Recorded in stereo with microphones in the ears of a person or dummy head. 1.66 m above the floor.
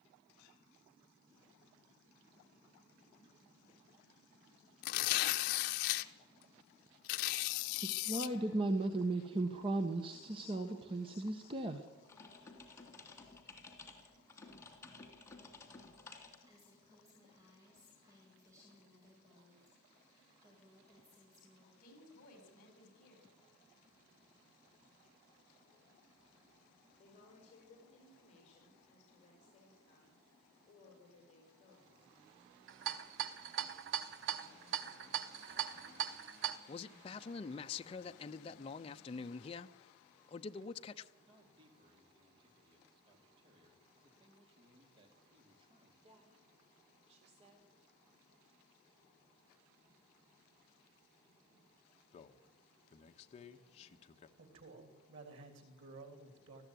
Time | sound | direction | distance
4.8 | tearing paper | 55° left (ahead or behind) | 0.9 m
7.8 | a woman speaking | 35° right (ahead or behind) | 1.5 m
12.1 | typing on a keyboard | 15° left (ahead or behind) | 3 m
16.5 | a woman speaking | 20° right (ahead or behind) | 7.5 m
21.8 | a woman speaking | 50° left (ahead or behind) | 7.5 m
27.0 | a woman speaking | 35° left (ahead or behind) | 7 m
32.7 | a rattle | 60° right (ahead or behind) | 1.0 m
36.7 | a man speaking | 30° left (ahead or behind) | 0.9 m
41.2 | a man speaking | 35° right (ahead or behind) | 4.5 m
46.0 | a woman speaking | 40° right (ahead or behind) | 5 m
52.1 | a man speaking | 35° left (ahead or behind) | 1.4 m
54.4 | a man speaking | 65° right (ahead or behind) | 3.5 m